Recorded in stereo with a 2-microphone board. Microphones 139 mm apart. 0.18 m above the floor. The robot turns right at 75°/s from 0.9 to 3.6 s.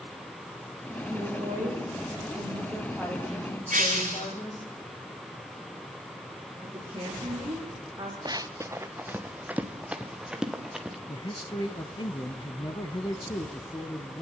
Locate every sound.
1.1 s a woman speaking: 145° right, 9 m; by 4.7 s 40° left, 9 m
3.7 s breaking glass: 65° right (ahead or behind), 8.5 m
6.6 s a woman speaking: 30° right (ahead or behind), 9.5 m
8.2 s running footsteps: 30° right (ahead or behind), 1.0 m; by 11.0 s 5° right (ahead or behind), 3 m
11.1 s a man speaking: 35° left (ahead or behind), 1.3 m